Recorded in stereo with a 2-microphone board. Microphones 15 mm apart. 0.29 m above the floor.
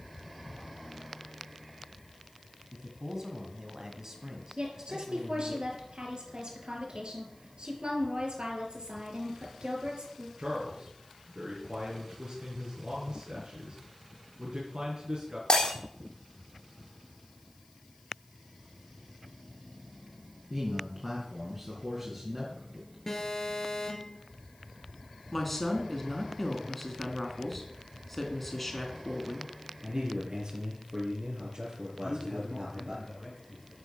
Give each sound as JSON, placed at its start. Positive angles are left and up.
{"t": 2.7, "sound": "a man speaking", "side_deg": -35, "distance_m": 2.0}
{"t": 4.6, "sound": "a woman speaking", "side_deg": -65, "distance_m": 4.5}
{"t": 10.4, "sound": "a man speaking", "side_deg": -65, "distance_m": 4.5}
{"t": 15.5, "sound": "breaking glass", "side_deg": 55, "distance_m": 4.0}
{"t": 20.5, "sound": "a man speaking", "side_deg": -15, "distance_m": 3.5}
{"t": 23.1, "sound": "an alarm", "side_deg": 25, "distance_m": 4.5}
{"t": 25.3, "sound": "a woman speaking", "side_deg": 15, "distance_m": 3.5}
{"t": 29.8, "sound": "a man speaking", "side_deg": -55, "distance_m": 4.5}
{"t": 32.0, "sound": "a man speaking", "side_deg": 25, "distance_m": 2.5}